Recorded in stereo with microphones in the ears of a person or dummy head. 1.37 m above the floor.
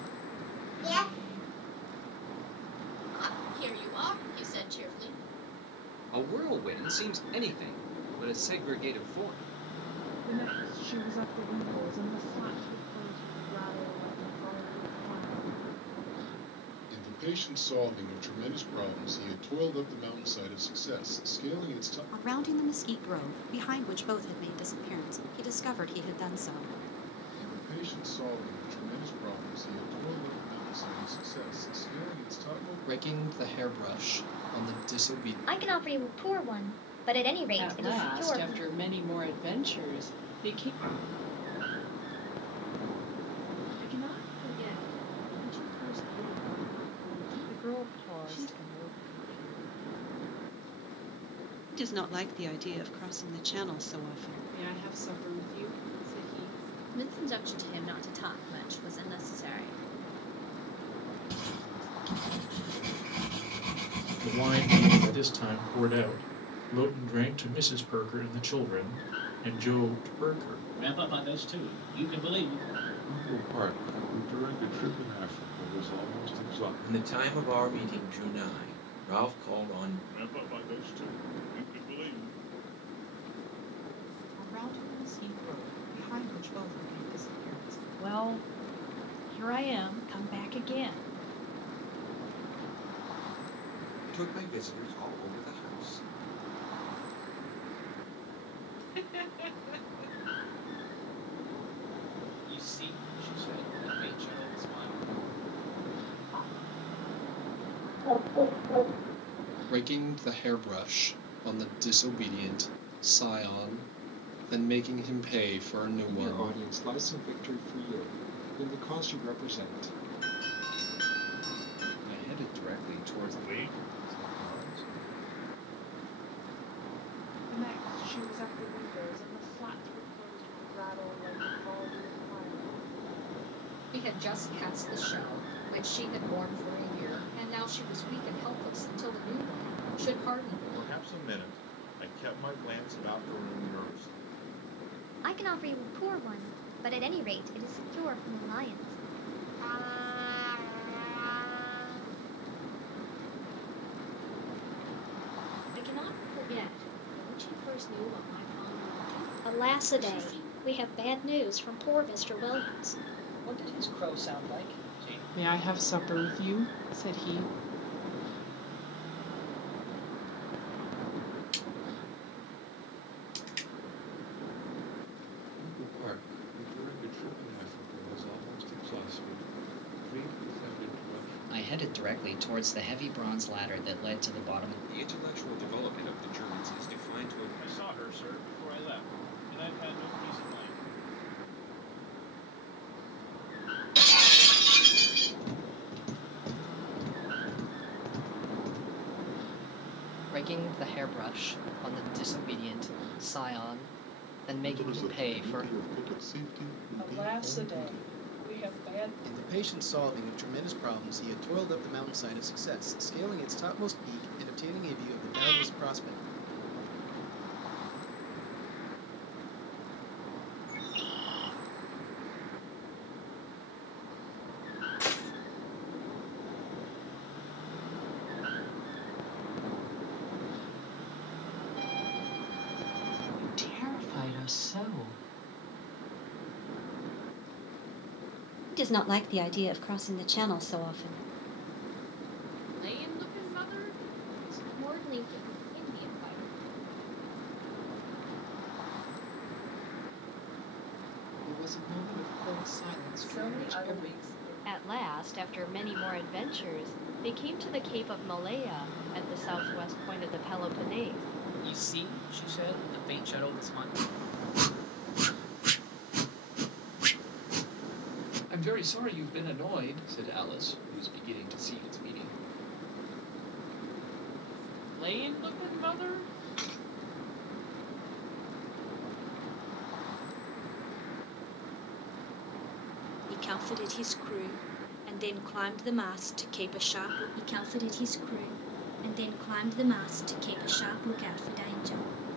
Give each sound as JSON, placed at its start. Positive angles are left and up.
{"t": 0.8, "sound": "a child speaking", "side_deg": 5, "distance_m": 1.5}
{"t": 3.1, "sound": "a woman speaking", "side_deg": -60, "distance_m": 2.0}
{"t": 6.1, "sound": "a man speaking", "side_deg": -75, "distance_m": 1.1}
{"t": 10.3, "sound": "a woman speaking", "side_deg": -80, "distance_m": 0.7}
{"t": 16.9, "sound": "a man speaking", "side_deg": -40, "distance_m": 1.9}
{"t": 22.1, "sound": "a woman speaking", "side_deg": 75, "distance_m": 0.5}
{"t": 27.4, "sound": "a man speaking", "side_deg": -65, "distance_m": 1.3}
{"t": 32.9, "sound": "a man speaking", "side_deg": -70, "distance_m": 1.2}
{"t": 35.5, "sound": "a woman speaking", "side_deg": 5, "distance_m": 0.9}
{"t": 37.6, "sound": "a woman speaking", "side_deg": -25, "distance_m": 2.0}
{"t": 40.8, "sound": "an explosion", "side_deg": -50, "distance_m": 2.5}
{"t": 43.8, "sound": "a woman speaking", "side_deg": -55, "distance_m": 1.7}
{"t": 47.5, "sound": "a woman speaking", "side_deg": 10, "distance_m": 0.5}
{"t": 51.7, "sound": "a woman speaking", "side_deg": -5, "distance_m": 0.6}
{"t": 54.5, "sound": "a woman speaking", "side_deg": -50, "distance_m": 1.9}
{"t": 56.9, "sound": "a woman speaking", "side_deg": -15, "distance_m": 0.8}
{"t": 61.3, "sound": "writing", "side_deg": -50, "distance_m": 3.0}
{"t": 64.2, "sound": "a man speaking", "side_deg": -25, "distance_m": 2.5}
{"t": 70.7, "sound": "a man speaking", "side_deg": -60, "distance_m": 2.5}
{"t": 73.1, "sound": "a man speaking", "side_deg": -25, "distance_m": 1.1}
{"t": 76.8, "sound": "a man speaking", "side_deg": -50, "distance_m": 1.1}
{"t": 80.1, "sound": "a man speaking", "side_deg": -45, "distance_m": 0.8}
{"t": 84.4, "sound": "a woman speaking", "side_deg": -10, "distance_m": 1.5}
{"t": 88.0, "sound": "a woman speaking", "side_deg": 5, "distance_m": 0.7}
{"t": 94.1, "sound": "a man speaking", "side_deg": 35, "distance_m": 1.5}
{"t": 98.8, "sound": "laughter", "side_deg": 45, "distance_m": 1.3}
{"t": 102.5, "sound": "a man speaking", "side_deg": -45, "distance_m": 2.5}
{"t": 106.3, "sound": "a bird", "side_deg": 15, "distance_m": 1.3}
{"t": 109.7, "sound": "a man speaking", "side_deg": -50, "distance_m": 1.2}
{"t": 116.1, "sound": "a man speaking", "side_deg": -20, "distance_m": 2.0}
{"t": 120.2, "sound": "a doorbell", "side_deg": 25, "distance_m": 1.0}
{"t": 122.0, "sound": "a man speaking", "side_deg": -50, "distance_m": 0.7}
{"t": 123.4, "sound": "a man speaking", "side_deg": -55, "distance_m": 2.5}
{"t": 127.5, "sound": "a woman speaking", "side_deg": 5, "distance_m": 1.5}
{"t": 133.9, "sound": "a woman speaking", "side_deg": -65, "distance_m": 1.8}
{"t": 140.6, "sound": "a man speaking", "side_deg": 50, "distance_m": 1.2}
{"t": 145.2, "sound": "a woman speaking", "side_deg": -55, "distance_m": 0.5}
{"t": 149.6, "sound": "a trumpet", "side_deg": -15, "distance_m": 0.5}
{"t": 155.7, "sound": "a woman speaking", "side_deg": -35, "distance_m": 2.0}
{"t": 159.4, "sound": "a woman speaking", "side_deg": 30, "distance_m": 0.6}
{"t": 163.4, "sound": "a man speaking", "side_deg": -35, "distance_m": 2.5}
{"t": 165.3, "sound": "a woman speaking", "side_deg": 20, "distance_m": 0.5}
{"t": 171.5, "sound": "a crack", "side_deg": -50, "distance_m": 3.0}
{"t": 175.6, "sound": "a man speaking", "side_deg": -45, "distance_m": 1.8}
{"t": 181.5, "sound": "a man speaking", "side_deg": -50, "distance_m": 1.0}
{"t": 184.9, "sound": "a man speaking", "side_deg": 45, "distance_m": 0.8}
{"t": 187.6, "sound": "a man speaking", "side_deg": 15, "distance_m": 1.4}
{"t": 193.9, "sound": "breaking glass", "side_deg": -25, "distance_m": 2.0}
{"t": 195.4, "sound": "tapping", "side_deg": -30, "distance_m": 1.6}
{"t": 200.3, "sound": "a man speaking", "side_deg": 0, "distance_m": 0.7}
{"t": 204.6, "sound": "a man speaking", "side_deg": -60, "distance_m": 0.8}
{"t": 207.0, "sound": "a woman speaking", "side_deg": -30, "distance_m": 2.5}
{"t": 209.2, "sound": "a man speaking", "side_deg": -70, "distance_m": 0.6}
{"t": 215.3, "sound": "breathing", "side_deg": -55, "distance_m": 0.5}
{"t": 220.7, "sound": "a bird", "side_deg": -30, "distance_m": 1.5}
{"t": 225.0, "sound": "a gunshot", "side_deg": 15, "distance_m": 0.5}
{"t": 231.8, "sound": "a violin", "side_deg": -35, "distance_m": 2.5}
{"t": 233.4, "sound": "a woman speaking", "side_deg": 5, "distance_m": 1.9}
{"t": 238.7, "sound": "a woman speaking", "side_deg": 20, "distance_m": 0.7}
{"t": 242.8, "sound": "a woman speaking", "side_deg": -50, "distance_m": 1.1}
{"t": 244.8, "sound": "a woman speaking", "side_deg": -20, "distance_m": 1.0}
{"t": 251.4, "sound": "a woman speaking", "side_deg": -55, "distance_m": 1.9}
{"t": 253.1, "sound": "a woman speaking", "side_deg": -25, "distance_m": 2.5}
{"t": 254.7, "sound": "a woman speaking", "side_deg": 0, "distance_m": 0.6}
{"t": 261.6, "sound": "a man speaking", "side_deg": 70, "distance_m": 0.6}
{"t": 263.9, "sound": "a whoosh", "side_deg": -45, "distance_m": 0.6}
{"t": 268.5, "sound": "a man speaking", "side_deg": -60, "distance_m": 1.7}
{"t": 274.9, "sound": "a woman speaking", "side_deg": -30, "distance_m": 0.9}
{"t": 276.6, "sound": "a camera shutter", "side_deg": -5, "distance_m": 1.4}
{"t": 283.3, "sound": "a woman speaking", "side_deg": 0, "distance_m": 0.7}
{"t": 287.4, "sound": "a woman speaking", "side_deg": -60, "distance_m": 1.2}